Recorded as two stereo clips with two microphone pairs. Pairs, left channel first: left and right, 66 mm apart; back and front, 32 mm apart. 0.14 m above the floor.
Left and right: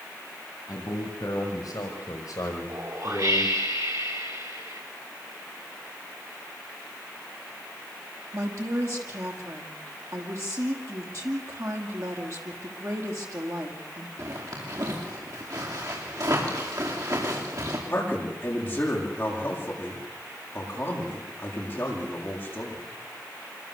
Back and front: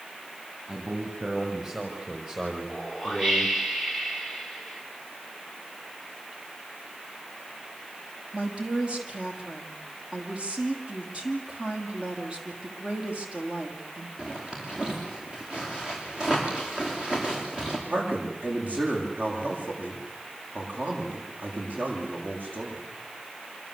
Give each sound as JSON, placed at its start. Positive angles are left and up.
{"t": 0.7, "sound": "a man speaking", "azimuth_deg": 65, "distance_m": 6.0}
{"t": 2.7, "sound": "a whoosh", "azimuth_deg": -75, "distance_m": 3.5}
{"t": 8.3, "sound": "a woman speaking", "azimuth_deg": -55, "distance_m": 5.0}
{"t": 14.2, "sound": "a zipper", "azimuth_deg": -65, "distance_m": 8.5}
{"t": 17.9, "sound": "a man speaking", "azimuth_deg": 25, "distance_m": 9.5}